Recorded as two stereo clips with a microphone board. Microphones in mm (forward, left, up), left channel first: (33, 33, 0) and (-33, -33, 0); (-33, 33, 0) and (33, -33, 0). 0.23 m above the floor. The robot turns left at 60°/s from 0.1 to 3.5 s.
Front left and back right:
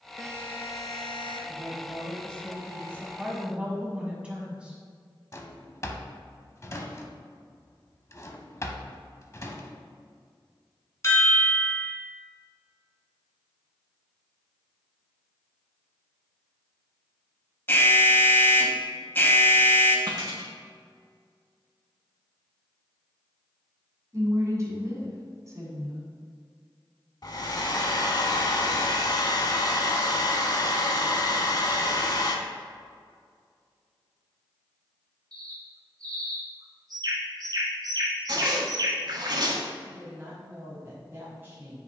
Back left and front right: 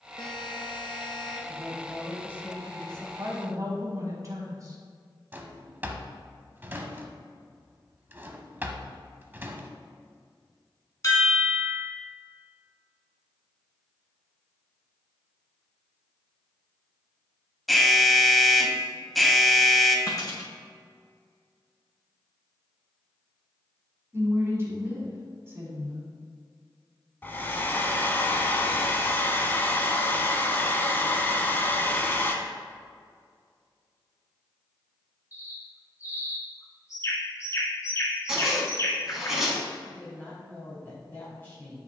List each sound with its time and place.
0.2 s a buzzer: 175° left, 1.8 m; by 1.4 s 100° left, 1.8 m
1.5 s a woman speaking: 160° left, 1.1 m; by 3.1 s 65° left, 1.1 m
3.2 s a woman speaking: 45° right, 2.0 m; by 4.8 s 65° right, 2.0 m
5.3 s a drawer: 10° left, 0.7 m
11.0 s a chime: 95° left, 1.6 m
17.7 s an alarm: 45° left, 0.7 m
20.1 s a dropped coin: 175° right, 1.7 m
24.1 s a woman speaking: 95° right, 2.5 m
27.2 s a hair dryer: 75° left, 0.8 m
35.3 s a bird: 175° right, 1.1 m
38.3 s a zipper: 130° right, 1.4 m
39.9 s a woman speaking: 175° right, 1.3 m